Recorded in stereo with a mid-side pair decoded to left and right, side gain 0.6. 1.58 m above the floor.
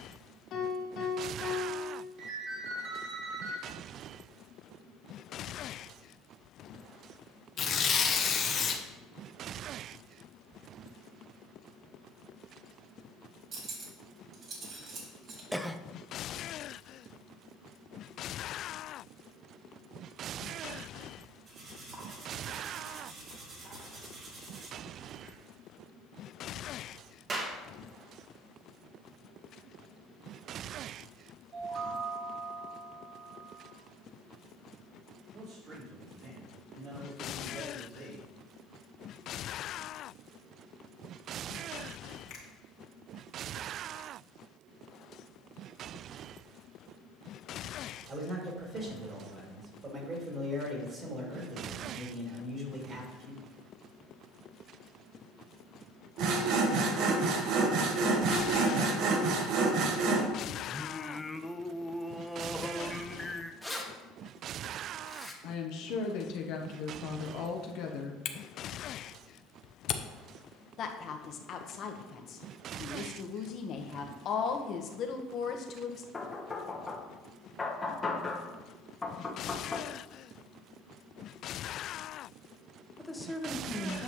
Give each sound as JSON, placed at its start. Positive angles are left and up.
{"t": 0.5, "sound": "a piano", "azimuth_deg": 55, "distance_m": 2.5}
{"t": 2.2, "sound": "a ringtone", "azimuth_deg": -65, "distance_m": 3.5}
{"t": 7.6, "sound": "tearing paper", "azimuth_deg": 40, "distance_m": 1.0}
{"t": 13.5, "sound": "cutlery clinking", "azimuth_deg": -50, "distance_m": 2.0}
{"t": 15.5, "sound": "a cough", "azimuth_deg": -5, "distance_m": 0.7}
{"t": 21.5, "sound": "cutlery clinking", "azimuth_deg": -45, "distance_m": 3.0}
{"t": 27.3, "sound": "a clap", "azimuth_deg": -35, "distance_m": 1.4}
{"t": 31.5, "sound": "a chime", "azimuth_deg": -45, "distance_m": 3.0}
{"t": 35.3, "sound": "a man speaking", "azimuth_deg": -60, "distance_m": 3.5}
{"t": 42.3, "sound": "a finger snap", "azimuth_deg": 70, "distance_m": 2.0}
{"t": 48.1, "sound": "a man speaking", "azimuth_deg": -40, "distance_m": 2.5}
{"t": 56.2, "sound": "sawing", "azimuth_deg": -65, "distance_m": 1.1}
{"t": 60.7, "sound": "singing", "azimuth_deg": 5, "distance_m": 0.5}
{"t": 63.6, "sound": "keys jangling", "azimuth_deg": 0, "distance_m": 1.4}
{"t": 65.4, "sound": "a woman speaking", "azimuth_deg": 70, "distance_m": 1.0}
{"t": 68.2, "sound": "a camera shutter", "azimuth_deg": 60, "distance_m": 0.7}
{"t": 70.8, "sound": "a woman speaking", "azimuth_deg": 50, "distance_m": 1.2}
{"t": 76.1, "sound": "knocking", "azimuth_deg": 20, "distance_m": 1.1}
{"t": 83.0, "sound": "a woman speaking", "azimuth_deg": 10, "distance_m": 1.1}